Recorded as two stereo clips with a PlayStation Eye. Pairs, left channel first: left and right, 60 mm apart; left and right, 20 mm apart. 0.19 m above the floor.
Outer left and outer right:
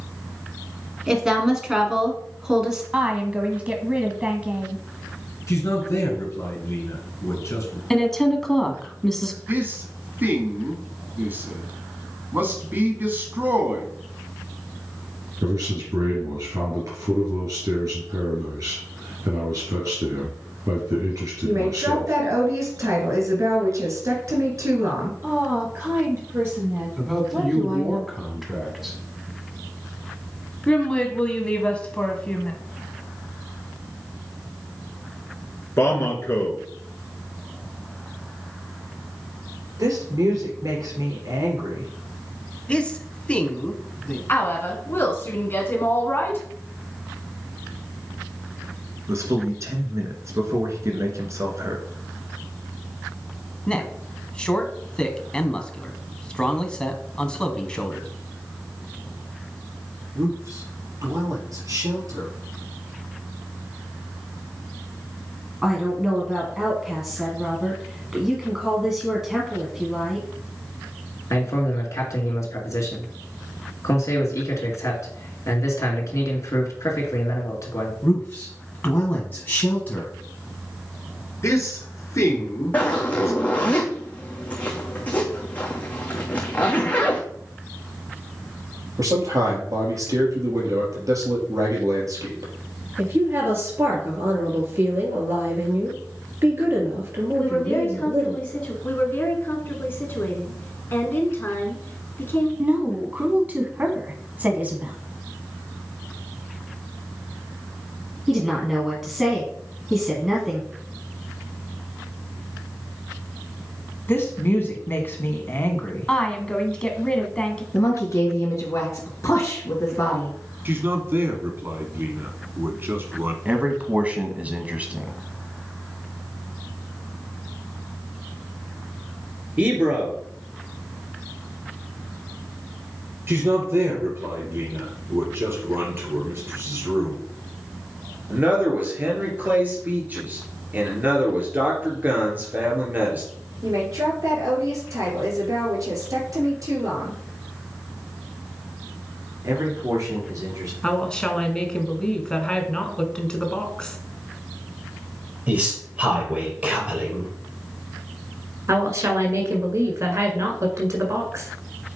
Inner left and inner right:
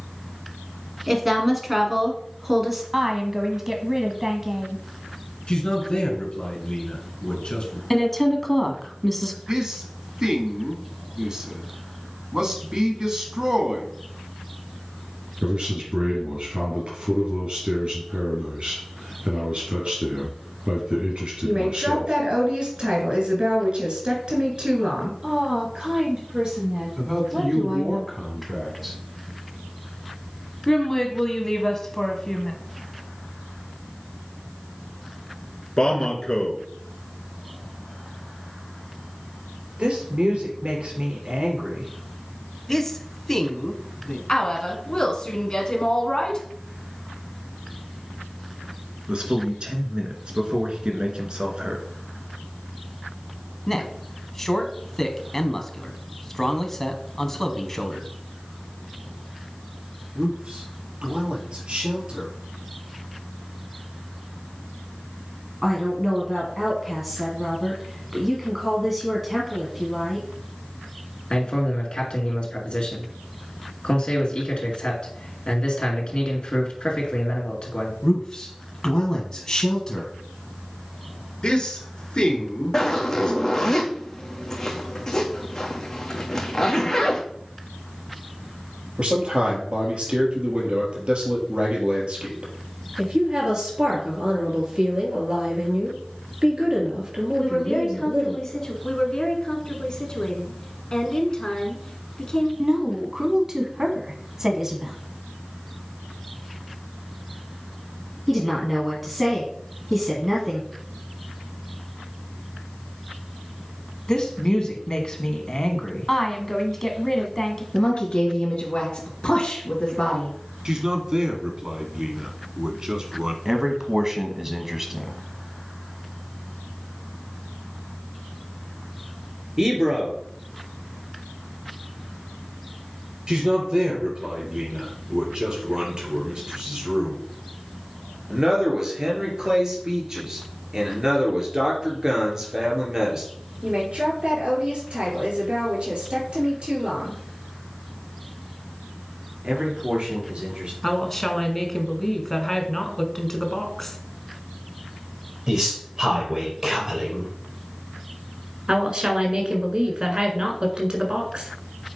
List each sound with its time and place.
1.1 s a woman speaking: 10° right (ahead or behind), 2 m
2.9 s a woman speaking: 20° right (ahead or behind), 1.2 m
5.5 s a man speaking: 55° left (ahead or behind), 3 m
7.9 s a woman speaking: 5° left (ahead or behind), 1.3 m
9.5 s a man speaking: 35° right (ahead or behind), 1.6 m
15.4 s a man speaking: 65° right (ahead or behind), 3.5 m
21.4 s a woman speaking: 55° right (ahead or behind), 2.5 m
25.2 s a woman speaking: 50° right (ahead or behind), 3 m
27.0 s a man speaking: centre (ahead or behind), 1.7 m
30.7 s a woman speaking: 20° left (ahead or behind), 1.1 m
35.8 s a man speaking: 40° left (ahead or behind), 2.5 m
39.8 s a woman speaking: 65° right (ahead or behind), 4 m
42.7 s a man speaking: 20° left (ahead or behind), 1.0 m
44.3 s a woman speaking: 40° left (ahead or behind), 2 m
49.1 s a man speaking: 55° right (ahead or behind), 1.9 m
53.7 s a man speaking: 15° left (ahead or behind), 1.1 m
60.1 s a man speaking: 60° right (ahead or behind), 4 m
65.6 s a woman speaking: 5° right (ahead or behind), 1.6 m
71.3 s a man speaking: 55° left (ahead or behind), 2 m
78.0 s a man speaking: 30° left (ahead or behind), 1.4 m
81.4 s a man speaking: 50° left (ahead or behind), 2.5 m
82.7 s a zipper: 25° left (ahead or behind), 2 m
89.0 s a man speaking: 65° right (ahead or behind), 3.5 m
93.0 s a woman speaking: 40° right (ahead or behind), 4 m
97.4 s a woman speaking: 20° left (ahead or behind), 1.8 m
98.8 s a woman speaking: 40° left (ahead or behind), 2 m
102.6 s a woman speaking: 25° right (ahead or behind), 1.1 m
108.3 s a woman speaking: 5° right (ahead or behind), 1.6 m
114.1 s a woman speaking: 40° left (ahead or behind), 1.9 m
116.1 s a woman speaking: 15° left (ahead or behind), 1.6 m
117.7 s a woman speaking: 50° left (ahead or behind), 2.5 m
120.7 s a man speaking: 35° right (ahead or behind), 1.4 m
123.5 s a man speaking: 25° right (ahead or behind), 1.2 m
129.6 s a man speaking: 30° right (ahead or behind), 3 m
133.3 s a man speaking: 40° right (ahead or behind), 4.5 m
138.3 s a man speaking: 30° right (ahead or behind), 3 m
143.6 s a woman speaking: 65° right (ahead or behind), 4 m
149.4 s a man speaking: 60° right (ahead or behind), 3.5 m
150.8 s a woman speaking: 15° left (ahead or behind), 1.6 m
155.5 s a man speaking: 30° right (ahead or behind), 3.5 m
158.7 s a woman speaking: 50° right (ahead or behind), 1.9 m